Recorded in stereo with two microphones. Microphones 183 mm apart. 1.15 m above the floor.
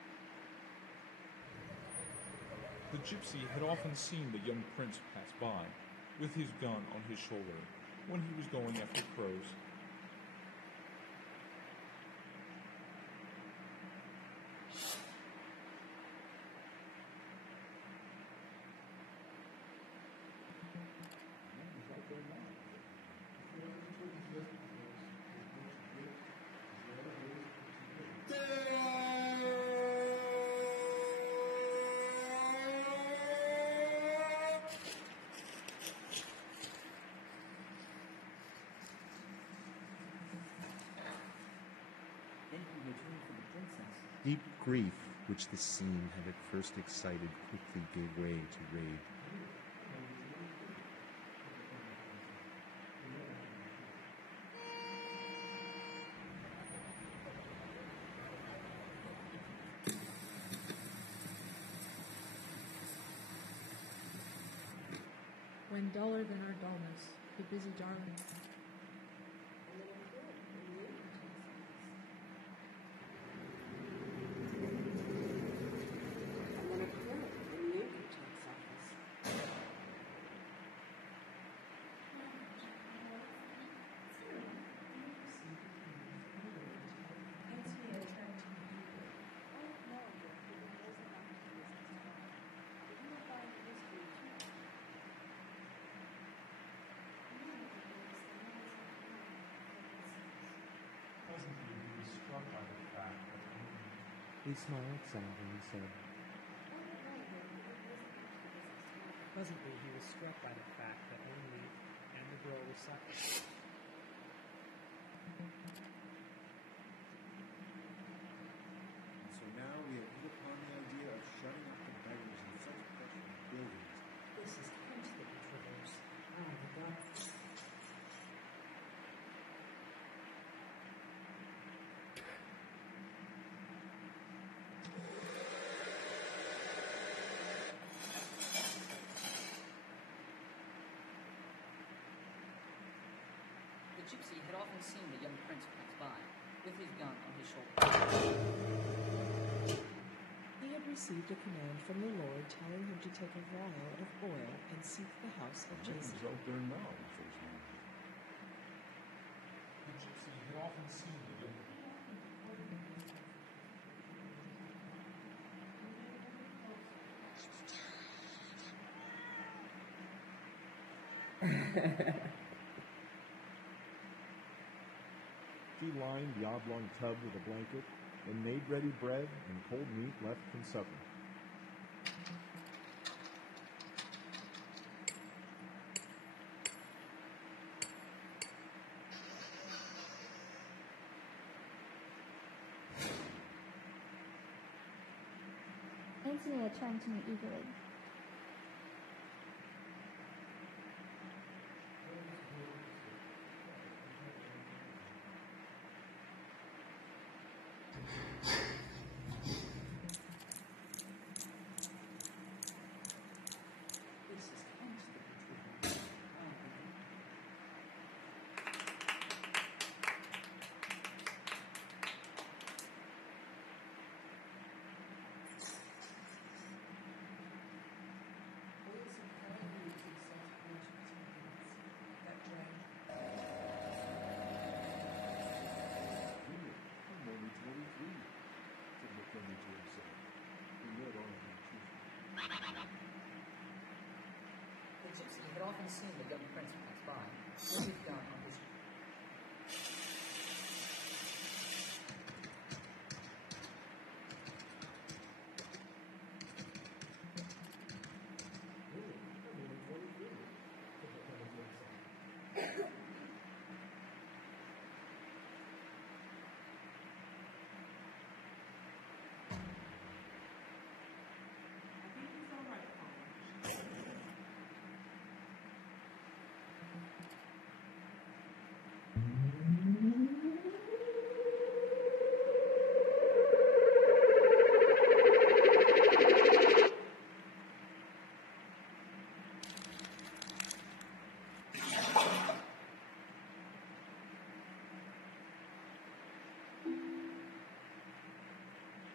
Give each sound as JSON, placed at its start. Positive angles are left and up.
{"t": 1.4, "sound": "laughter", "side_deg": -20, "distance_m": 4.5}
{"t": 2.9, "sound": "a man speaking", "side_deg": 45, "distance_m": 1.1}
{"t": 8.7, "sound": "a microwave", "side_deg": 50, "distance_m": 0.6}
{"t": 14.7, "sound": "a whoosh", "side_deg": 30, "distance_m": 4.0}
{"t": 21.4, "sound": "a man speaking", "side_deg": -40, "distance_m": 1.6}
{"t": 23.4, "sound": "a man speaking", "side_deg": 70, "distance_m": 8.5}
{"t": 28.3, "sound": "a shout", "side_deg": 80, "distance_m": 3.0}
{"t": 34.7, "sound": "footsteps", "side_deg": 30, "distance_m": 1.3}
{"t": 40.6, "sound": "dishes clattering", "side_deg": 65, "distance_m": 4.5}
{"t": 42.5, "sound": "a man speaking", "side_deg": 75, "distance_m": 1.8}
{"t": 44.2, "sound": "a man speaking", "side_deg": 85, "distance_m": 0.5}
{"t": 49.2, "sound": "a man speaking", "side_deg": 55, "distance_m": 6.0}
{"t": 54.5, "sound": "a violin", "side_deg": 45, "distance_m": 4.5}
{"t": 56.2, "sound": "laughter", "side_deg": 35, "distance_m": 1.1}
{"t": 59.8, "sound": "a running tap", "side_deg": -70, "distance_m": 0.6}
{"t": 65.7, "sound": "a woman speaking", "side_deg": 85, "distance_m": 1.2}
{"t": 68.2, "sound": "a camera shutter", "side_deg": 35, "distance_m": 3.5}
{"t": 69.7, "sound": "a woman speaking", "side_deg": 20, "distance_m": 4.5}
{"t": 73.0, "sound": "boiling", "side_deg": 20, "distance_m": 5.5}
{"t": 76.6, "sound": "a woman speaking", "side_deg": -25, "distance_m": 4.0}
{"t": 79.2, "sound": "a gunshot", "side_deg": 60, "distance_m": 9.5}
{"t": 82.1, "sound": "a woman speaking", "side_deg": 75, "distance_m": 9.0}
{"t": 84.9, "sound": "a woman speaking", "side_deg": 45, "distance_m": 8.0}
{"t": 87.5, "sound": "a woman speaking", "side_deg": -55, "distance_m": 4.5}
{"t": 89.5, "sound": "a woman speaking", "side_deg": 35, "distance_m": 3.0}
{"t": 94.4, "sound": "a snare drum", "side_deg": -45, "distance_m": 1.7}
{"t": 97.3, "sound": "a woman speaking", "side_deg": 35, "distance_m": 9.0}
{"t": 101.3, "sound": "a man speaking", "side_deg": -25, "distance_m": 6.5}
{"t": 104.5, "sound": "a man speaking", "side_deg": -15, "distance_m": 0.8}
{"t": 106.7, "sound": "a woman speaking", "side_deg": 70, "distance_m": 3.5}
{"t": 109.3, "sound": "a man speaking", "side_deg": 60, "distance_m": 1.1}
{"t": 113.1, "sound": "a whoosh", "side_deg": -50, "distance_m": 1.6}
{"t": 119.2, "sound": "a man speaking", "side_deg": 85, "distance_m": 1.6}
{"t": 124.4, "sound": "a woman speaking", "side_deg": 70, "distance_m": 3.0}
{"t": 127.0, "sound": "keys jangling", "side_deg": 30, "distance_m": 1.6}
{"t": 132.2, "sound": "whispering", "side_deg": 0, "distance_m": 0.9}
{"t": 134.8, "sound": "a hair dryer", "side_deg": 80, "distance_m": 2.0}
{"t": 137.8, "sound": "dishes clattering", "side_deg": 10, "distance_m": 4.5}
{"t": 144.0, "sound": "a man speaking", "side_deg": -5, "distance_m": 3.0}
{"t": 147.8, "sound": "a drill", "side_deg": 40, "distance_m": 2.0}
{"t": 150.6, "sound": "a woman speaking", "side_deg": 35, "distance_m": 1.3}
{"t": 155.7, "sound": "a man speaking", "side_deg": -25, "distance_m": 1.7}
{"t": 159.8, "sound": "a man speaking", "side_deg": -15, "distance_m": 6.0}
{"t": 161.7, "sound": "a woman speaking", "side_deg": 40, "distance_m": 8.0}
{"t": 167.4, "sound": "whispering", "side_deg": 75, "distance_m": 0.6}
{"t": 168.8, "sound": "a cat meowing", "side_deg": 35, "distance_m": 1.3}
{"t": 171.4, "sound": "laughter", "side_deg": -70, "distance_m": 0.8}
{"t": 175.8, "sound": "a man speaking", "side_deg": -15, "distance_m": 0.7}
{"t": 182.1, "sound": "typing on a keyboard", "side_deg": 75, "distance_m": 2.5}
{"t": 185.1, "sound": "hammering", "side_deg": -50, "distance_m": 1.2}
{"t": 189.1, "sound": "a squeak", "side_deg": 60, "distance_m": 9.5}
{"t": 192.9, "sound": "a whoosh", "side_deg": 60, "distance_m": 7.5}
{"t": 196.2, "sound": "a woman speaking", "side_deg": -20, "distance_m": 0.9}
{"t": 202.0, "sound": "a man speaking", "side_deg": 50, "distance_m": 6.5}
{"t": 207.9, "sound": "breathing", "side_deg": -30, "distance_m": 7.0}
{"t": 210.1, "sound": "dripping", "side_deg": 35, "distance_m": 0.8}
{"t": 214.3, "sound": "a woman speaking", "side_deg": 65, "distance_m": 3.5}
{"t": 215.8, "sound": "a gunshot", "side_deg": 70, "distance_m": 1.7}
{"t": 218.6, "sound": "a clap", "side_deg": 0, "distance_m": 1.1}
{"t": 225.5, "sound": "keys jangling", "side_deg": 20, "distance_m": 1.9}
{"t": 228.8, "sound": "a woman speaking", "side_deg": 70, "distance_m": 5.0}
{"t": 233.1, "sound": "a drill", "side_deg": 50, "distance_m": 5.5}
{"t": 236.4, "sound": "a man speaking", "side_deg": 30, "distance_m": 1.9}
{"t": 242.4, "sound": "a bird", "side_deg": -5, "distance_m": 0.9}
{"t": 245.0, "sound": "a man speaking", "side_deg": -15, "distance_m": 4.0}
{"t": 247.6, "sound": "a thud", "side_deg": -20, "distance_m": 0.6}
{"t": 249.7, "sound": "frying", "side_deg": -40, "distance_m": 3.5}
{"t": 252.1, "sound": "typing on a keyboard", "side_deg": -75, "distance_m": 3.0}
{"t": 258.9, "sound": "a man speaking", "side_deg": -25, "distance_m": 5.0}
{"t": 262.6, "sound": "a cough", "side_deg": -50, "distance_m": 0.5}
{"t": 269.5, "sound": "knocking", "side_deg": -30, "distance_m": 3.0}
{"t": 272.0, "sound": "a woman speaking", "side_deg": 10, "distance_m": 9.0}
{"t": 273.6, "sound": "a drawer", "side_deg": -45, "distance_m": 0.7}
{"t": 279.2, "sound": "a whoosh", "side_deg": 55, "distance_m": 0.7}
{"t": 289.6, "sound": "crumpling", "side_deg": 30, "distance_m": 1.3}
{"t": 291.7, "sound": "a splash", "side_deg": 40, "distance_m": 1.8}
{"t": 296.9, "sound": "a ringtone", "side_deg": -30, "distance_m": 1.7}